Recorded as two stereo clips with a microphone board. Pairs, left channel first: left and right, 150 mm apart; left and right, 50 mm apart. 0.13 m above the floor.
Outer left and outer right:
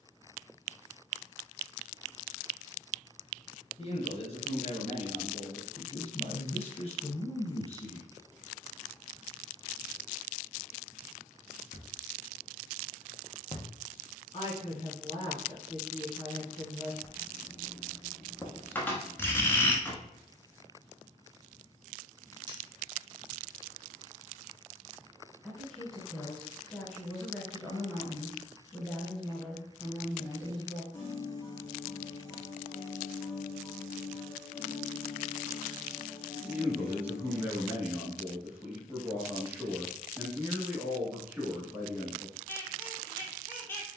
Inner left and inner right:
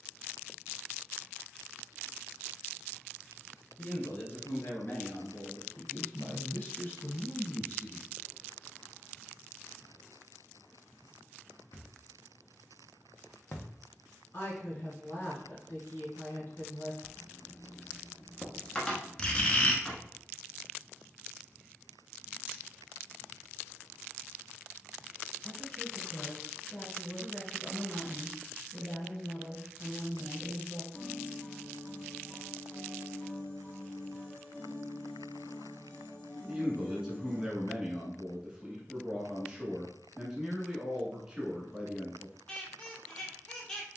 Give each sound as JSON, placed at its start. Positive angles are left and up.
{"t": 3.8, "sound": "a man speaking", "side_deg": 40, "distance_m": 1.6}
{"t": 5.8, "sound": "a man speaking", "side_deg": 45, "distance_m": 1.8}
{"t": 11.7, "sound": "a thud", "side_deg": 45, "distance_m": 1.0}
{"t": 14.3, "sound": "a woman speaking", "side_deg": 40, "distance_m": 1.8}
{"t": 17.0, "sound": "writing", "side_deg": 15, "distance_m": 0.9}
{"t": 18.8, "sound": "a cupboard door", "side_deg": 10, "distance_m": 0.9}
{"t": 22.5, "sound": "cutlery clinking", "side_deg": -30, "distance_m": 1.1}
{"t": 25.4, "sound": "a woman speaking", "side_deg": 0, "distance_m": 1.5}
{"t": 30.9, "sound": "a piano", "side_deg": 25, "distance_m": 1.8}
{"t": 36.5, "sound": "a man speaking", "side_deg": -10, "distance_m": 1.2}
{"t": 42.5, "sound": "a squeak", "side_deg": 15, "distance_m": 1.0}